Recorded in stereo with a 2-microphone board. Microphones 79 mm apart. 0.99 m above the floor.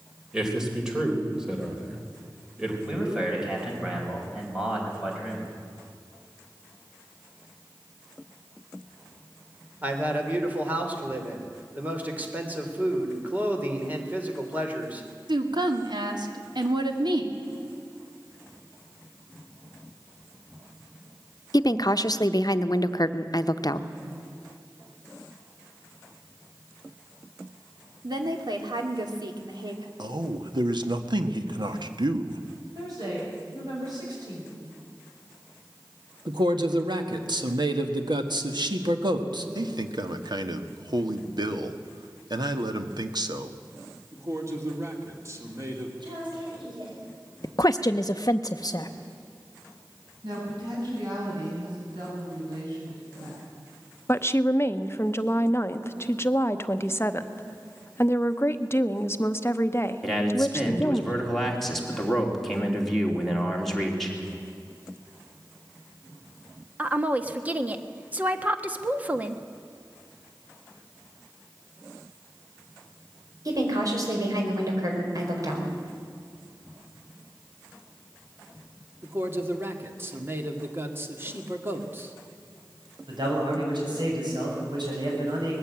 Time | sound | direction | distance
0.3 | a man speaking | 10° right (ahead or behind) | 3.5 m
2.9 | a man speaking | 10° right (ahead or behind) | 5.5 m
9.8 | a man speaking | 20° right (ahead or behind) | 3 m
15.3 | a woman speaking | 70° right (ahead or behind) | 2 m
21.5 | a woman speaking | 55° left (ahead or behind) | 0.7 m
28.0 | a woman speaking | 65° right (ahead or behind) | 2.5 m
30.0 | a man speaking | 70° right (ahead or behind) | 1.3 m
32.8 | a woman speaking | 55° right (ahead or behind) | 6 m
36.3 | a man speaking | 70° right (ahead or behind) | 1.6 m
39.5 | a man speaking | 65° right (ahead or behind) | 1.4 m
44.1 | a man speaking | 40° right (ahead or behind) | 3 m
46.0 | a woman speaking | 75° right (ahead or behind) | 5.5 m
47.4 | a woman speaking | 50° left (ahead or behind) | 0.5 m
50.2 | a woman speaking | 70° right (ahead or behind) | 7.5 m
54.1 | a woman speaking | 35° left (ahead or behind) | 0.8 m
60.0 | a man speaking | centre (ahead or behind) | 3 m
66.8 | a woman speaking | 20° right (ahead or behind) | 1.2 m
73.5 | a woman speaking | 50° right (ahead or behind) | 5 m
79.0 | a man speaking | 30° right (ahead or behind) | 2.0 m
83.1 | a man speaking | 75° right (ahead or behind) | 7.5 m